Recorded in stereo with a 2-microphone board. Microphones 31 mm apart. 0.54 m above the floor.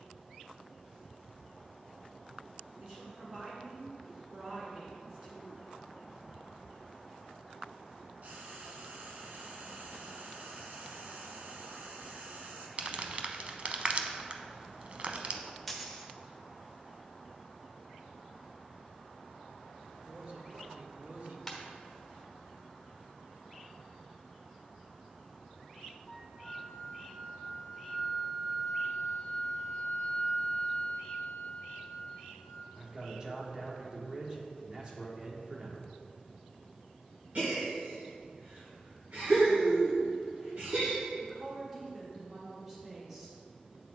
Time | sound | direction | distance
2.8 | a woman speaking | 45° right (ahead or behind) | 2 m
8.2 | frying | 70° right (ahead or behind) | 1.2 m
12.8 | crumpling | 45° right (ahead or behind) | 0.6 m
15.7 | a dropped coin | centre (ahead or behind) | 0.9 m
20.1 | a man speaking | 50° right (ahead or behind) | 1.1 m
21.5 | a ringtone | 10° left (ahead or behind) | 1.2 m
26.1 | a flute | 15° left (ahead or behind) | 0.9 m
32.8 | a man speaking | 25° right (ahead or behind) | 1.2 m
37.4 | a gasp | 50° right (ahead or behind) | 2 m
41.2 | a woman speaking | 15° right (ahead or behind) | 1.9 m